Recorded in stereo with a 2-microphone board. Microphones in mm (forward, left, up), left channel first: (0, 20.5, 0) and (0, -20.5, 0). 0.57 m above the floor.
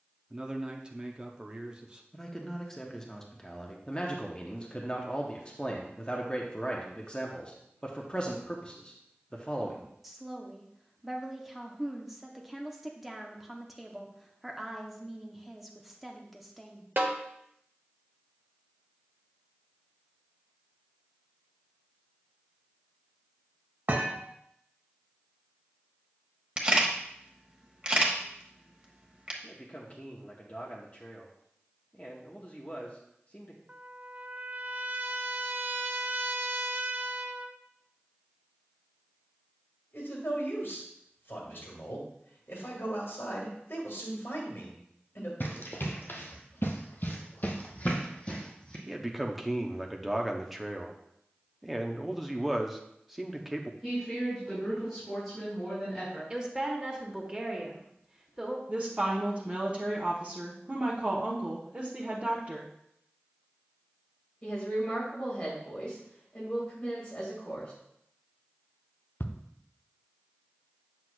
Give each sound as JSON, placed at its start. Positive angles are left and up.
{"t": 0.3, "sound": "a man speaking", "side_deg": -25, "distance_m": 0.7}
{"t": 2.1, "sound": "a man speaking", "side_deg": 15, "distance_m": 1.0}
{"t": 3.9, "sound": "a man speaking", "side_deg": 20, "distance_m": 0.7}
{"t": 10.0, "sound": "a woman speaking", "side_deg": -5, "distance_m": 0.8}
{"t": 17.0, "sound": "a snare drum", "side_deg": -50, "distance_m": 1.0}
{"t": 23.9, "sound": "a thud", "side_deg": -40, "distance_m": 0.8}
{"t": 26.6, "sound": "a camera shutter", "side_deg": -20, "distance_m": 1.1}
{"t": 29.4, "sound": "a man speaking", "side_deg": 30, "distance_m": 0.9}
{"t": 33.7, "sound": "a trumpet", "side_deg": -40, "distance_m": 0.5}
{"t": 39.9, "sound": "a man speaking", "side_deg": 65, "distance_m": 1.9}
{"t": 45.4, "sound": "running footsteps", "side_deg": 65, "distance_m": 1.4}
{"t": 48.9, "sound": "a man speaking", "side_deg": -5, "distance_m": 0.7}
{"t": 53.8, "sound": "a woman speaking", "side_deg": -5, "distance_m": 4.0}
{"t": 56.3, "sound": "a woman speaking", "side_deg": -20, "distance_m": 1.2}
{"t": 58.7, "sound": "a woman speaking", "side_deg": -30, "distance_m": 0.9}
{"t": 64.4, "sound": "a woman speaking", "side_deg": 25, "distance_m": 3.0}
{"t": 69.2, "sound": "ticking", "side_deg": 55, "distance_m": 0.6}